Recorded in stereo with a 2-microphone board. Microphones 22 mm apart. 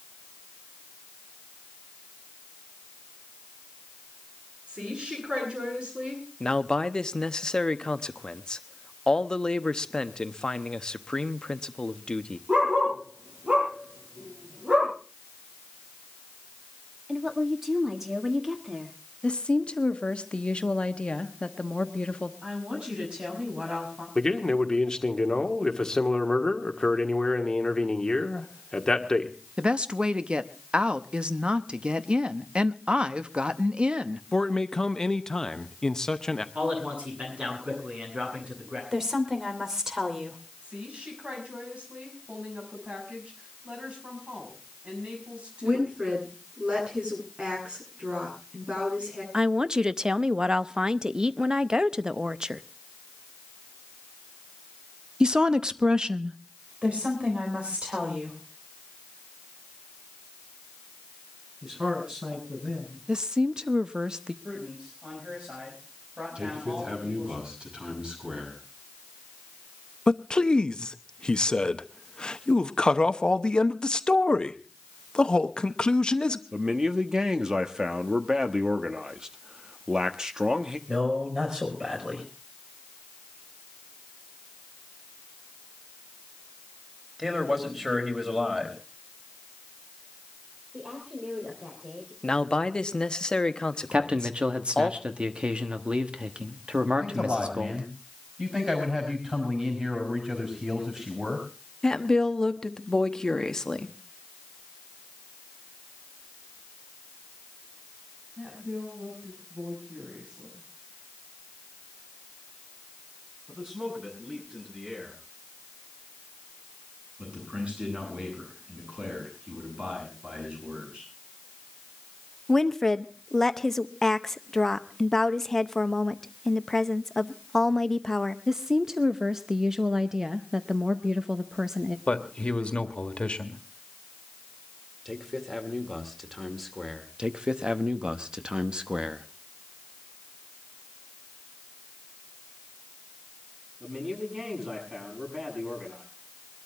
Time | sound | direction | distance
4.7 | a woman speaking | 55° right (ahead or behind) | 9 m
6.4 | a man speaking | 30° left (ahead or behind) | 0.8 m
12.5 | a dog barking | 65° right (ahead or behind) | 8 m
17.1 | a woman speaking | 20° right (ahead or behind) | 1.6 m
19.2 | a woman speaking | 50° left (ahead or behind) | 1.1 m
22.4 | a woman speaking | 50° right (ahead or behind) | 5.5 m
24.1 | a man speaking | 25° left (ahead or behind) | 1.5 m
29.6 | a woman speaking | 55° right (ahead or behind) | 0.8 m
34.3 | a man speaking | 20° left (ahead or behind) | 0.8 m
36.5 | a man speaking | 70° right (ahead or behind) | 9.5 m
38.9 | a woman speaking | 30° right (ahead or behind) | 2.5 m
40.6 | a woman speaking | 75° right (ahead or behind) | 5.5 m
45.6 | a woman speaking | 55° right (ahead or behind) | 9.5 m
49.3 | a woman speaking | 40° right (ahead or behind) | 0.5 m
55.2 | a woman speaking | 45° right (ahead or behind) | 0.7 m
56.8 | a woman speaking | 70° right (ahead or behind) | 4 m
61.6 | a man speaking | 35° right (ahead or behind) | 7 m
63.1 | a woman speaking | 35° right (ahead or behind) | 0.7 m
64.4 | a man speaking | 65° right (ahead or behind) | 6 m
66.3 | a man speaking | 60° right (ahead or behind) | 6 m
70.1 | a man speaking | 35° left (ahead or behind) | 0.8 m
76.5 | a man speaking | 35° right (ahead or behind) | 1.1 m
80.9 | a man speaking | 30° right (ahead or behind) | 4.5 m
87.2 | a man speaking | 10° right (ahead or behind) | 4 m
90.7 | a woman speaking | 45° right (ahead or behind) | 3.5 m
92.2 | a man speaking | 35° left (ahead or behind) | 1.0 m
93.9 | a man speaking | 60° right (ahead or behind) | 1.2 m
97.0 | a man speaking | 25° right (ahead or behind) | 5 m
101.8 | a woman speaking | 20° left (ahead or behind) | 1.1 m
108.4 | a woman speaking | 85° right | 5 m
113.5 | a man speaking | 40° right (ahead or behind) | 7 m
117.2 | a man speaking | 60° right (ahead or behind) | 10 m
122.5 | a woman speaking | 15° left (ahead or behind) | 0.7 m
128.5 | a woman speaking | 25° right (ahead or behind) | 0.7 m
132.1 | a man speaking | 60° left (ahead or behind) | 1.5 m
135.1 | a man speaking | centre (ahead or behind) | 2.5 m
137.2 | a man speaking | 45° right (ahead or behind) | 0.9 m
143.8 | a man speaking | 20° right (ahead or behind) | 7.5 m